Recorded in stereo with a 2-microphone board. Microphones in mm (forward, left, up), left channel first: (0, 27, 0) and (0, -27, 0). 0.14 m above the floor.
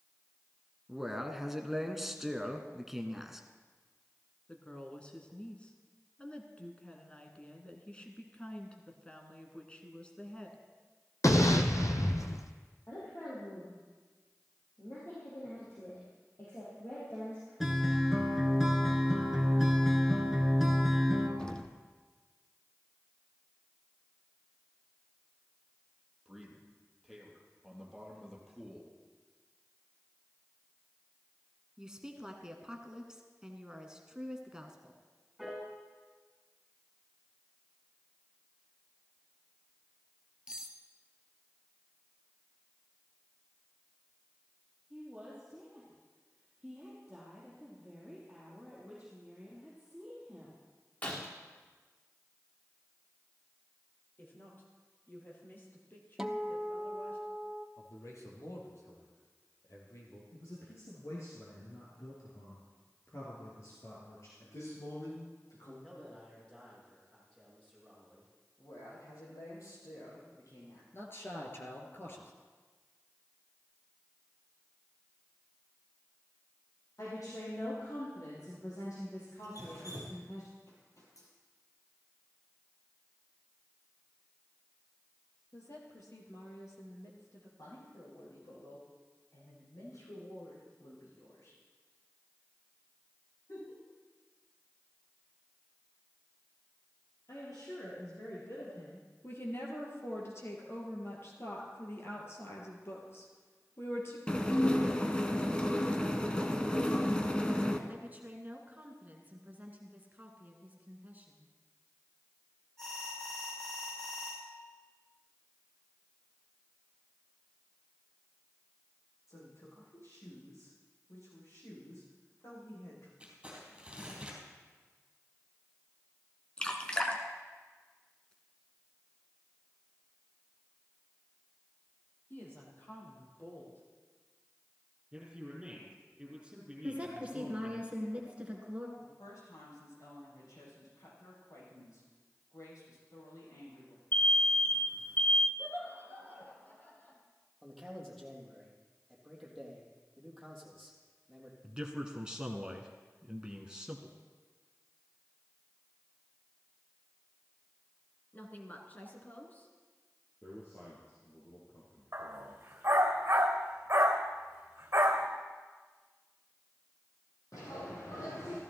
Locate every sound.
0.9 s a man speaking: 5° right (ahead or behind), 1.1 m
4.5 s a woman speaking: 20° left (ahead or behind), 1.5 m
11.2 s an explosion: 65° left (ahead or behind), 1.0 m
12.9 s a woman speaking: 45° left (ahead or behind), 5 m
17.6 s a guitar: 5° right (ahead or behind), 1.7 m
21.4 s an explosion: 15° left (ahead or behind), 1.0 m
26.2 s a man speaking: centre (ahead or behind), 3.5 m
31.8 s a woman speaking: 10° right (ahead or behind), 1.2 m
35.4 s a piano: centre (ahead or behind), 8 m
40.5 s cutlery clinking: 15° right (ahead or behind), 1.4 m
44.9 s a woman speaking: centre (ahead or behind), 3.5 m
51.0 s breaking glass: 25° left (ahead or behind), 2.5 m
54.2 s a woman speaking: 35° left (ahead or behind), 4 m
56.2 s a guitar: 10° right (ahead or behind), 0.7 m
57.8 s a man speaking: 55° left (ahead or behind), 3.5 m
60.3 s a man speaking: 55° left (ahead or behind), 3 m
64.4 s a man speaking: 75° left (ahead or behind), 7.5 m
65.8 s a man speaking: 15° left (ahead or behind), 5.5 m
68.6 s a man speaking: 75° left (ahead or behind), 5.5 m
70.9 s a man speaking: 45° left (ahead or behind), 2 m
77.0 s a woman speaking: 70° left (ahead or behind), 5 m
79.4 s dripping: 70° left (ahead or behind), 3.5 m
85.5 s a woman speaking: 60° left (ahead or behind), 3 m
87.6 s a man speaking: 80° left, 7 m
93.5 s a giggle: 60° left (ahead or behind), 7.5 m
97.3 s a woman speaking: 65° left (ahead or behind), 3.5 m
99.2 s a woman speaking: 45° left (ahead or behind), 3 m
104.3 s dishes clattering: 20° left (ahead or behind), 1.0 m
107.9 s a woman speaking: 30° right (ahead or behind), 1.9 m
112.8 s an alarm: 10° left (ahead or behind), 5 m
119.3 s a woman speaking: 75° left (ahead or behind), 7.5 m
123.2 s crumpling: 15° right (ahead or behind), 3.5 m
126.6 s dripping: 15° left (ahead or behind), 1.3 m
132.3 s a woman speaking: 35° left (ahead or behind), 4 m
135.1 s a man speaking: 15° right (ahead or behind), 4.5 m
136.8 s a woman speaking: 20° right (ahead or behind), 2.0 m
139.0 s a woman speaking: 75° left (ahead or behind), 7 m
144.1 s an alarm: 35° left (ahead or behind), 1.2 m
145.6 s laughter: 35° left (ahead or behind), 5 m
147.6 s a man speaking: 5° left (ahead or behind), 3.5 m
151.6 s a man speaking: 15° right (ahead or behind), 1.1 m
158.3 s a woman speaking: 30° left (ahead or behind), 1.9 m
160.4 s a man speaking: 45° left (ahead or behind), 3 m
162.1 s a dog barking: 45° right (ahead or behind), 2.5 m
167.5 s a bird: 75° left (ahead or behind), 4.5 m